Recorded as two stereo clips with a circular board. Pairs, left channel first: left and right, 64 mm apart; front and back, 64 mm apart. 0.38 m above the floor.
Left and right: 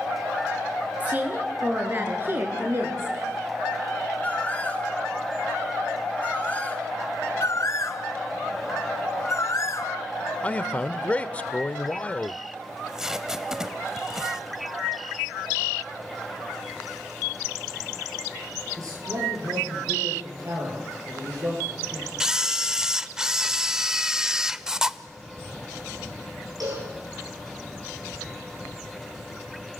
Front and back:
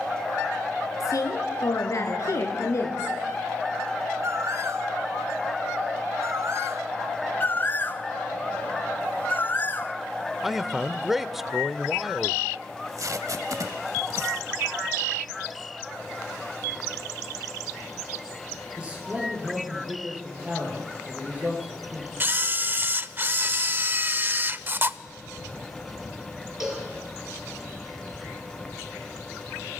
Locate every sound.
1.0 s a woman speaking: 25° right, 5 m; by 3.1 s 45° right, 5.5 m
4.2 s a bird: 150° left, 1.0 m
7.4 s a bird: 55° left, 0.7 m
10.4 s a man speaking: 100° left, 0.8 m
12.7 s tape being pulled: 170° right, 1.2 m
18.8 s a man speaking: 110° right, 9 m
22.2 s a camera shutter: 165° right, 0.6 m
26.6 s a cowbell: 100° right, 9 m